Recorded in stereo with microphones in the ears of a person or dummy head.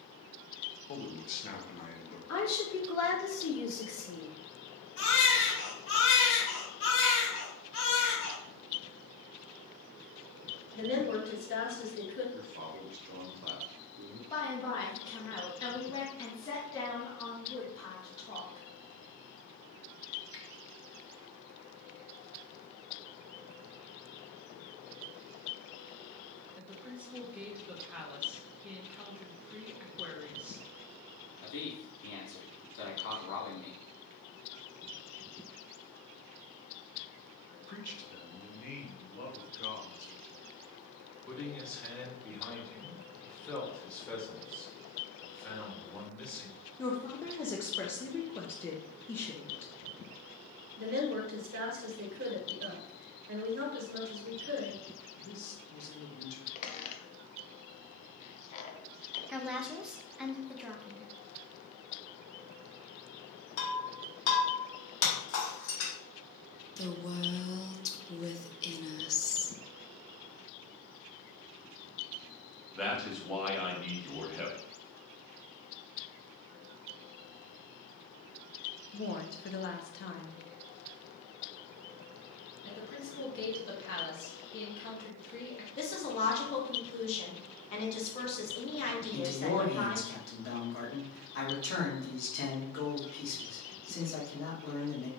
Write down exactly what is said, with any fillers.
Probably snap my head. I should be glad to see you succeed. The men worked as fast as they could. Your father was drawn flat. By and by, he came out, and we went and sat down on wood pile to talk. At the principal gate of the palace, he encountered three equerries. A thief, he answered, that I caught robbing me. I preached to them in the name and love of God. Putting his hand behind him, he felt his pheasants, found one missing. Your father has expressly requested he should eat. The men worked as fast as they could at the oak, and we helped as much as we could. This was in the winter. And Lazarus and the drunkard. The world within us. That is why I need your help. Warned for the last time. At the principal gate of the palace, he encountered three... This is a logical conclusion, and it disperses any ideas that your hands, Captain Baumgarten. I return these ten gold pieces, since I cannot learn the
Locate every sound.
0.9 s a man speaking: 40° left (ahead or behind), 1.1 m
2.3 s a woman speaking: 80° left, 1.7 m
5.0 s a baby crying: 65° left (ahead or behind), 2 m
10.7 s a woman speaking: 55° left (ahead or behind), 1.3 m
12.3 s a man speaking: 60° right (ahead or behind), 0.8 m
14.3 s a woman speaking: 15° left (ahead or behind), 1.1 m
20.3 s a finger snap: 30° left (ahead or behind), 1.9 m
26.6 s a woman speaking: 10° right (ahead or behind), 1.0 m
31.4 s a man speaking: 70° left (ahead or behind), 2 m
37.7 s a man speaking: 40° left (ahead or behind), 0.9 m
41.3 s a man speaking: 10° left (ahead or behind), 1.6 m
46.8 s a woman speaking: 20° left (ahead or behind), 0.6 m
50.8 s a woman speaking: 55° right (ahead or behind), 1.0 m
55.2 s a man speaking: 40° left (ahead or behind), 1.4 m
56.5 s a squeak: 35° left (ahead or behind), 0.6 m
59.3 s a woman speaking: 5° right (ahead or behind), 0.6 m
63.6 s breaking glass: 80° left, 1.6 m
66.8 s a woman speaking: 25° left (ahead or behind), 0.5 m
72.7 s a man speaking: 5° left (ahead or behind), 1.2 m
78.9 s a woman speaking: 50° left (ahead or behind), 0.6 m
82.7 s a woman speaking: 45° left (ahead or behind), 1.7 m
85.8 s a woman speaking: 30° left (ahead or behind), 1.5 m
89.1 s a man speaking: 70° left (ahead or behind), 1.4 m